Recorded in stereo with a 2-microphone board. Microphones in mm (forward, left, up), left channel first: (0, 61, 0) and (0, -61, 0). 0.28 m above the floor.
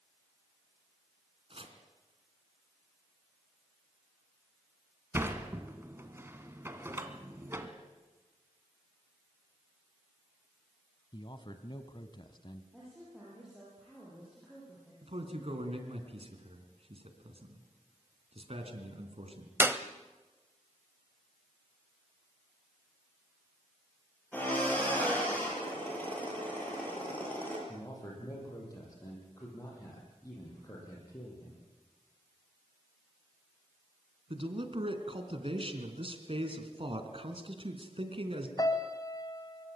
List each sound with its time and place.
1.5 s chopping: 50° right (ahead or behind), 2.5 m
5.1 s a sliding door: 20° right (ahead or behind), 1.9 m
11.1 s a man speaking: 40° left (ahead or behind), 1.7 m
12.7 s a woman speaking: 5° right (ahead or behind), 9 m
15.0 s a man speaking: 55° right (ahead or behind), 3.5 m
19.6 s a clap: 20° right (ahead or behind), 1.0 m
24.3 s a drill: 15° left (ahead or behind), 7.5 m
27.7 s a man speaking: 30° left (ahead or behind), 9 m
34.3 s a man speaking: 50° right (ahead or behind), 3 m
38.6 s a piano: 30° left (ahead or behind), 2 m